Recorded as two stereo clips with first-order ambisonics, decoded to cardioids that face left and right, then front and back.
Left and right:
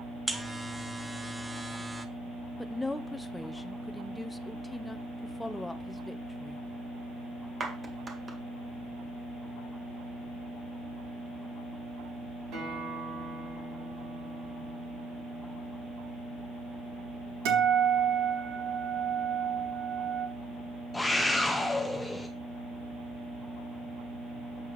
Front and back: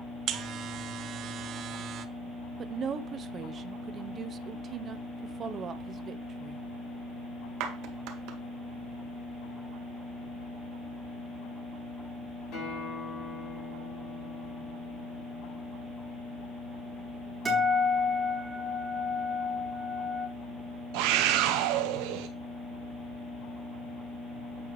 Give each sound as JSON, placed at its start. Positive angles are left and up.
{"t": 0.3, "sound": "a buzzer", "azimuth_deg": -170, "distance_m": 0.8}
{"t": 2.6, "sound": "a woman speaking", "azimuth_deg": 175, "distance_m": 0.6}
{"t": 7.6, "sound": "a clap", "azimuth_deg": -160, "distance_m": 1.8}
{"t": 12.5, "sound": "a guitar", "azimuth_deg": -40, "distance_m": 6.5}
{"t": 17.4, "sound": "a guitar", "azimuth_deg": -95, "distance_m": 5.0}
{"t": 20.9, "sound": "a scream", "azimuth_deg": 175, "distance_m": 0.6}